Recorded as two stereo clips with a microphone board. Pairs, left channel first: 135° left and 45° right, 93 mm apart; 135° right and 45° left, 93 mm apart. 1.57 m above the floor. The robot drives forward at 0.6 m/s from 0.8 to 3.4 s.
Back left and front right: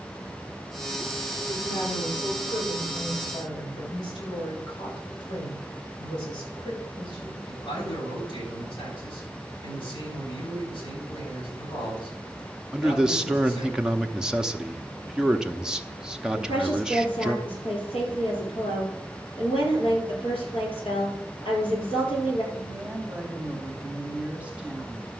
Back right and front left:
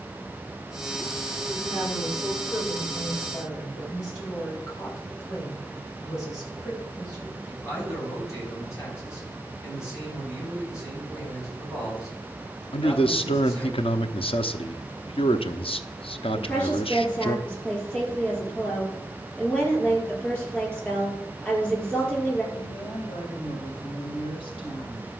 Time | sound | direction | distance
1.5 | a woman speaking | 165° left | 6.5 m
7.5 | a man speaking | 165° left | 7 m
12.7 | a man speaking | 125° right | 0.8 m
16.4 | a woman speaking | 150° left | 4.5 m
22.5 | a woman speaking | 120° right | 2.5 m